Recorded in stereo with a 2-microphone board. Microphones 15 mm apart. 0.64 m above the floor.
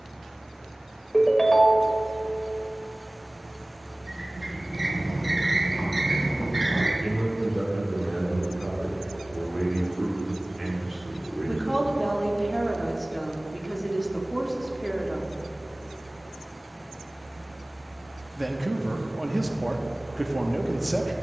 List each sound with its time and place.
1.1 s a ringtone: 15° left (ahead or behind), 0.8 m
4.1 s a squeak: 60° right (ahead or behind), 1.7 m
7.0 s a man speaking: 60° right (ahead or behind), 1.3 m
11.5 s a woman speaking: 20° left (ahead or behind), 1.1 m
18.4 s a man speaking: 25° right (ahead or behind), 0.7 m